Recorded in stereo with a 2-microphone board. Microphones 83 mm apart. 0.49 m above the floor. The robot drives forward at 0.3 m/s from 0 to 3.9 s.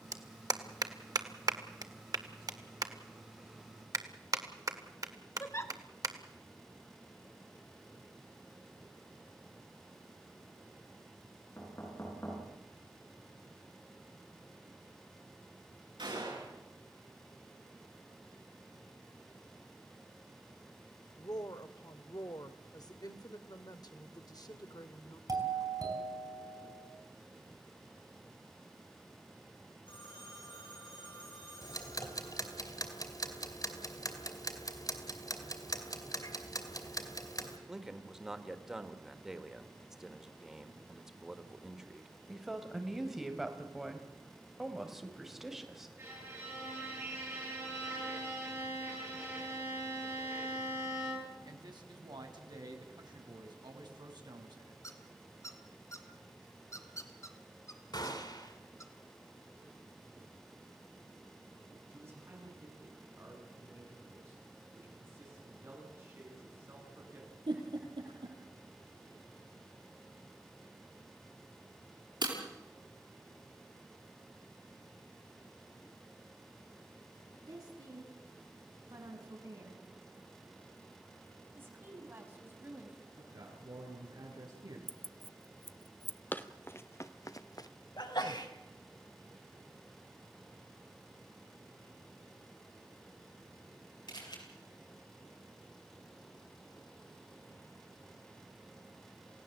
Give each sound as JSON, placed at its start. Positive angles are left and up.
{"t": 0.1, "sound": "a clap", "side_deg": -50, "distance_m": 1.6}
{"t": 5.4, "sound": "a giggle", "side_deg": 35, "distance_m": 1.5}
{"t": 11.6, "sound": "knocking", "side_deg": 30, "distance_m": 7.0}
{"t": 16.0, "sound": "a gunshot", "side_deg": -80, "distance_m": 8.0}
{"t": 21.2, "sound": "a woman speaking", "side_deg": 55, "distance_m": 1.5}
{"t": 25.3, "sound": "a doorbell", "side_deg": -50, "distance_m": 4.0}
{"t": 29.9, "sound": "a phone ringing", "side_deg": 85, "distance_m": 8.5}
{"t": 31.6, "sound": "ticking", "side_deg": 55, "distance_m": 2.5}
{"t": 37.7, "sound": "a man speaking", "side_deg": -5, "distance_m": 1.6}
{"t": 42.3, "sound": "a woman speaking", "side_deg": -5, "distance_m": 2.5}
{"t": 46.0, "sound": "a violin", "side_deg": -30, "distance_m": 8.5}
{"t": 51.5, "sound": "a man speaking", "side_deg": -65, "distance_m": 3.5}
{"t": 54.8, "sound": "a squeak", "side_deg": 40, "distance_m": 1.7}
{"t": 57.9, "sound": "a gunshot", "side_deg": 65, "distance_m": 3.0}
{"t": 61.9, "sound": "a man speaking", "side_deg": -35, "distance_m": 7.0}
{"t": 67.5, "sound": "a giggle", "side_deg": -70, "distance_m": 7.5}
{"t": 72.2, "sound": "breaking glass", "side_deg": -80, "distance_m": 6.0}
{"t": 77.5, "sound": "a woman speaking", "side_deg": -50, "distance_m": 5.5}
{"t": 81.5, "sound": "a woman speaking", "side_deg": -30, "distance_m": 3.5}
{"t": 83.2, "sound": "a man speaking", "side_deg": -65, "distance_m": 9.5}
{"t": 84.9, "sound": "keys jangling", "side_deg": 30, "distance_m": 0.5}
{"t": 86.3, "sound": "running footsteps", "side_deg": 20, "distance_m": 1.0}
{"t": 88.0, "sound": "a sneeze", "side_deg": 65, "distance_m": 3.0}
{"t": 94.1, "sound": "a camera shutter", "side_deg": 65, "distance_m": 6.0}